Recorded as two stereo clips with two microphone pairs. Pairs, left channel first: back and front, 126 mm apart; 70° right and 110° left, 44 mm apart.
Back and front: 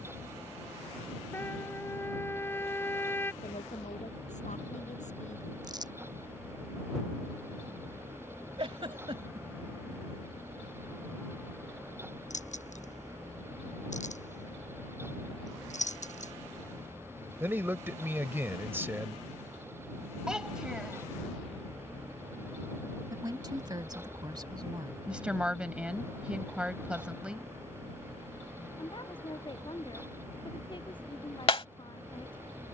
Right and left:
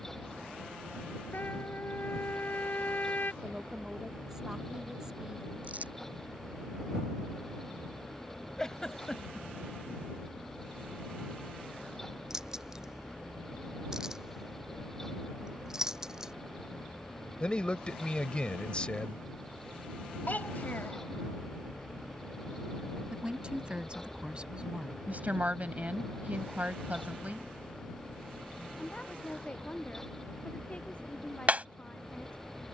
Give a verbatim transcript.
The locomotive slackened its speed. Then he looked at me again and said, "Enter." When two-thirds of the course was won. "Mister Marvin in?" he inquired pleasantly. And that was no great wonder, for the pig was eaten by the time, and its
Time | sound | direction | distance
1.3 | a trumpet | 110° right | ?
3.4 | a woman speaking | 175° right | ?
5.6 | crumpling | 55° left | ?
8.6 | a giggle | straight ahead | ?
12.3 | keys jangling | 175° right | ?
17.4 | a man speaking | 50° right | ?
20.3 | a child speaking | 80° right | ?
23.1 | a woman speaking | 45° left | ?
25.1 | a woman speaking | 80° left | ?
28.8 | a woman speaking | 130° right | ?
31.5 | breaking glass | 155° left | ?